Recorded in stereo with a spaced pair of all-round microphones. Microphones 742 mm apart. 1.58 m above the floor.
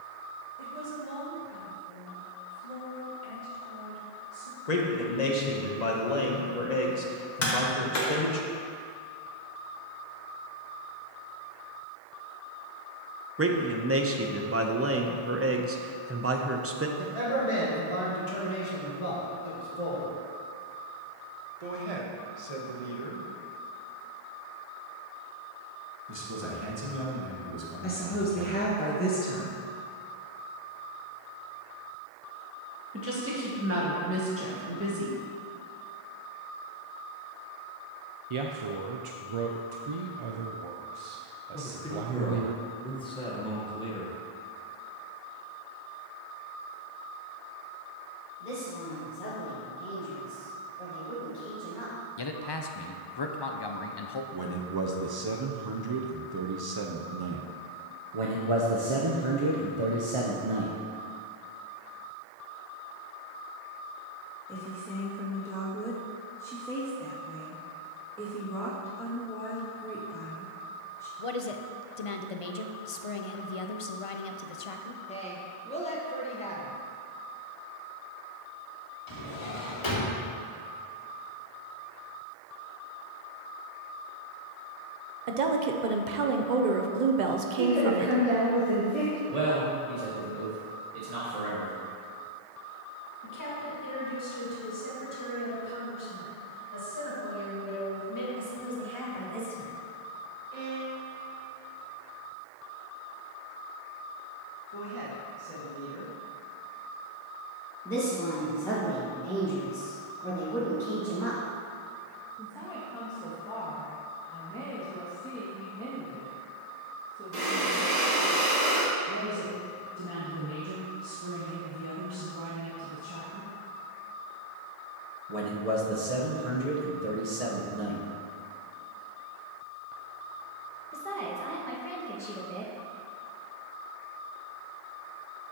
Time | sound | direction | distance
0.6 | a woman speaking | 50° left (ahead or behind) | 2 m
4.7 | a man speaking | 60° left (ahead or behind) | 1.1 m
7.4 | tapping | 70° left (ahead or behind) | 1.2 m
13.4 | a man speaking | 20° right (ahead or behind) | 0.6 m
17.0 | a man speaking | 60° left (ahead or behind) | 1.5 m
21.6 | a man speaking | 50° right (ahead or behind) | 1.2 m
26.1 | a man speaking | 35° right (ahead or behind) | 1.6 m
27.8 | a woman speaking | 15° left (ahead or behind) | 1.1 m
32.9 | a woman speaking | 20° right (ahead or behind) | 1.8 m
38.3 | a man speaking | 45° right (ahead or behind) | 0.5 m
41.5 | a man speaking | 5° left (ahead or behind) | 1.2 m
48.4 | a woman speaking | 65° left (ahead or behind) | 2.0 m
52.2 | a man speaking | 35° left (ahead or behind) | 0.6 m
54.3 | a man speaking | 35° right (ahead or behind) | 0.6 m
58.1 | a man speaking | 45° right (ahead or behind) | 0.8 m
64.5 | a woman speaking | 5° left (ahead or behind) | 2 m
71.2 | a woman speaking | 50° left (ahead or behind) | 0.7 m
75.1 | a woman speaking | 10° left (ahead or behind) | 1.3 m
79.1 | a drawer | 55° left (ahead or behind) | 2 m
85.3 | a woman speaking | 75° right (ahead or behind) | 0.9 m
87.6 | a woman speaking | 50° right (ahead or behind) | 1.4 m
89.3 | a man speaking | 55° right (ahead or behind) | 1.4 m
93.2 | a woman speaking | 25° left (ahead or behind) | 2 m
98.4 | a woman speaking | 5° left (ahead or behind) | 3 m
100.5 | a violin | 50° left (ahead or behind) | 1.9 m
104.7 | a man speaking | 40° left (ahead or behind) | 1.8 m
107.8 | a woman speaking | 5° left (ahead or behind) | 1.7 m
112.4 | a woman speaking | 5° left (ahead or behind) | 2 m
117.3 | breathing | 65° right (ahead or behind) | 1.8 m
119.1 | a woman speaking | 30° right (ahead or behind) | 1.2 m
125.3 | a man speaking | 50° right (ahead or behind) | 1.3 m
130.9 | a woman speaking | 5° left (ahead or behind) | 1.7 m